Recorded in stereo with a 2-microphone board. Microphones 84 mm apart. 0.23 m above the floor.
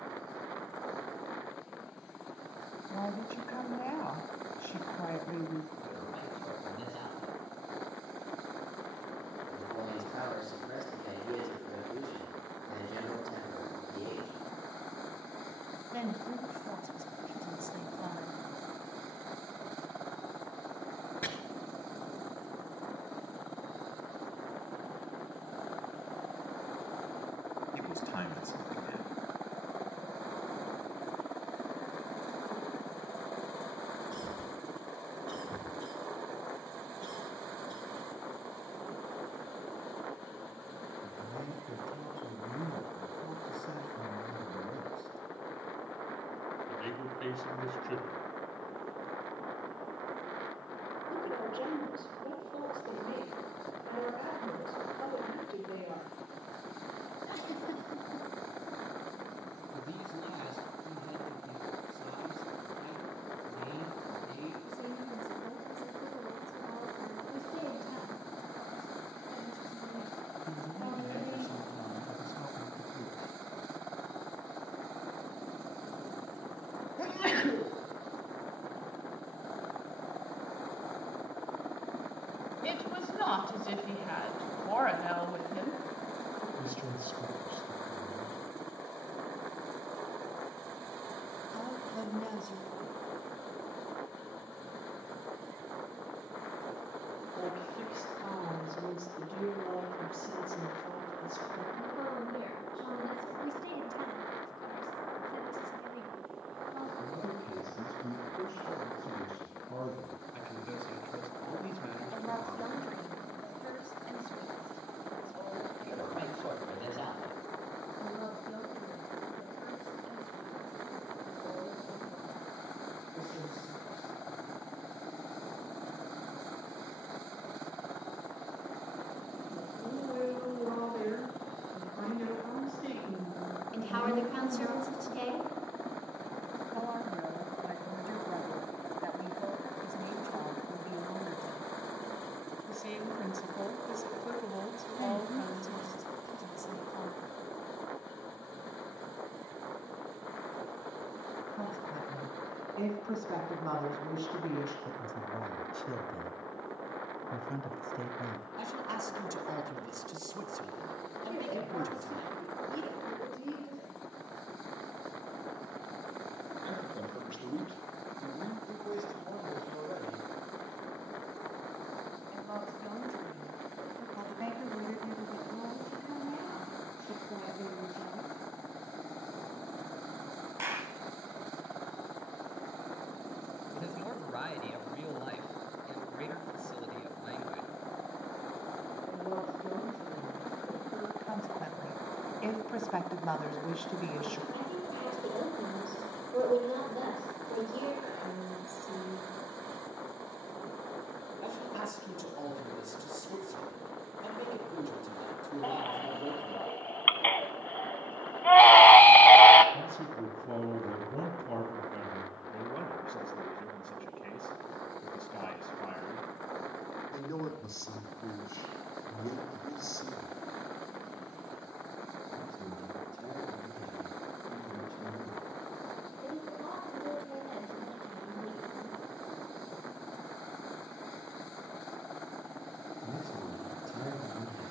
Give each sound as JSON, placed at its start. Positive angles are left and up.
{"t": 2.9, "sound": "a woman speaking", "side_deg": 30, "distance_m": 1.1}
{"t": 5.8, "sound": "a man speaking", "side_deg": -5, "distance_m": 6.0}
{"t": 9.5, "sound": "a man speaking", "side_deg": -55, "distance_m": 7.0}
{"t": 15.9, "sound": "a woman speaking", "side_deg": -30, "distance_m": 1.3}
{"t": 21.2, "sound": "chopping", "side_deg": 20, "distance_m": 1.2}
{"t": 27.7, "sound": "a man speaking", "side_deg": 30, "distance_m": 1.3}
{"t": 34.1, "sound": "a cough", "side_deg": -65, "distance_m": 4.0}
{"t": 41.0, "sound": "a man speaking", "side_deg": -45, "distance_m": 4.0}
{"t": 46.7, "sound": "a man speaking", "side_deg": 0, "distance_m": 1.9}
{"t": 51.1, "sound": "a woman speaking", "side_deg": -75, "distance_m": 5.0}
{"t": 57.3, "sound": "a giggle", "side_deg": 45, "distance_m": 2.0}
{"t": 59.7, "sound": "a man speaking", "side_deg": -60, "distance_m": 3.0}
{"t": 64.6, "sound": "a woman speaking", "side_deg": -45, "distance_m": 1.8}
{"t": 67.3, "sound": "a woman speaking", "side_deg": -25, "distance_m": 9.0}
{"t": 70.5, "sound": "a man speaking", "side_deg": 40, "distance_m": 1.3}
{"t": 77.0, "sound": "a sneeze", "side_deg": 20, "distance_m": 1.4}
{"t": 82.6, "sound": "a woman speaking", "side_deg": 15, "distance_m": 1.1}
{"t": 86.6, "sound": "a man speaking", "side_deg": -25, "distance_m": 1.2}
{"t": 91.5, "sound": "a woman speaking", "side_deg": -10, "distance_m": 1.1}
{"t": 97.3, "sound": "a woman speaking", "side_deg": -25, "distance_m": 8.5}
{"t": 101.7, "sound": "a woman speaking", "side_deg": -65, "distance_m": 4.5}
{"t": 103.4, "sound": "a woman speaking", "side_deg": -55, "distance_m": 3.0}
{"t": 107.0, "sound": "a man speaking", "side_deg": -55, "distance_m": 3.0}
{"t": 110.3, "sound": "a man speaking", "side_deg": -20, "distance_m": 2.5}
{"t": 112.1, "sound": "a woman speaking", "side_deg": -20, "distance_m": 2.0}
{"t": 115.8, "sound": "a man speaking", "side_deg": -15, "distance_m": 5.0}
{"t": 118.0, "sound": "a woman speaking", "side_deg": -5, "distance_m": 7.0}
{"t": 123.1, "sound": "a man speaking", "side_deg": -15, "distance_m": 6.5}
{"t": 129.5, "sound": "a woman speaking", "side_deg": 0, "distance_m": 3.5}
{"t": 133.7, "sound": "a woman speaking", "side_deg": 0, "distance_m": 3.0}
{"t": 136.7, "sound": "a woman speaking", "side_deg": -35, "distance_m": 1.4}
{"t": 142.7, "sound": "a woman speaking", "side_deg": 5, "distance_m": 1.0}
{"t": 145.0, "sound": "a woman speaking", "side_deg": 45, "distance_m": 1.6}
{"t": 151.5, "sound": "a woman speaking", "side_deg": -55, "distance_m": 2.0}
{"t": 154.8, "sound": "a man speaking", "side_deg": 10, "distance_m": 0.9}
{"t": 158.6, "sound": "a man speaking", "side_deg": -55, "distance_m": 1.7}
{"t": 161.3, "sound": "a woman speaking", "side_deg": -45, "distance_m": 5.5}
{"t": 166.6, "sound": "a man speaking", "side_deg": -70, "distance_m": 3.0}
{"t": 168.7, "sound": "a man speaking", "side_deg": -50, "distance_m": 8.0}
{"t": 172.3, "sound": "a woman speaking", "side_deg": -35, "distance_m": 1.3}
{"t": 174.2, "sound": "a woman speaking", "side_deg": -35, "distance_m": 2.0}
{"t": 175.5, "sound": "a woman speaking", "side_deg": -20, "distance_m": 3.5}
{"t": 180.6, "sound": "a clap", "side_deg": -30, "distance_m": 1.0}
{"t": 183.7, "sound": "a man speaking", "side_deg": 10, "distance_m": 1.0}
{"t": 189.1, "sound": "a woman speaking", "side_deg": -5, "distance_m": 4.0}
{"t": 191.2, "sound": "a woman speaking", "side_deg": 10, "distance_m": 1.1}
{"t": 194.5, "sound": "a woman speaking", "side_deg": -75, "distance_m": 5.0}
{"t": 198.0, "sound": "a woman speaking", "side_deg": -45, "distance_m": 3.0}
{"t": 201.4, "sound": "a man speaking", "side_deg": -40, "distance_m": 5.5}
{"t": 205.6, "sound": "a baby crying", "side_deg": 25, "distance_m": 0.6}
{"t": 209.7, "sound": "a man speaking", "side_deg": -30, "distance_m": 4.0}
{"t": 212.5, "sound": "a man speaking", "side_deg": 10, "distance_m": 1.0}
{"t": 217.1, "sound": "a man speaking", "side_deg": 45, "distance_m": 1.9}
{"t": 222.3, "sound": "a man speaking", "side_deg": -70, "distance_m": 3.0}
{"t": 226.2, "sound": "a woman speaking", "side_deg": -5, "distance_m": 7.0}
{"t": 233.0, "sound": "a man speaking", "side_deg": -50, "distance_m": 5.5}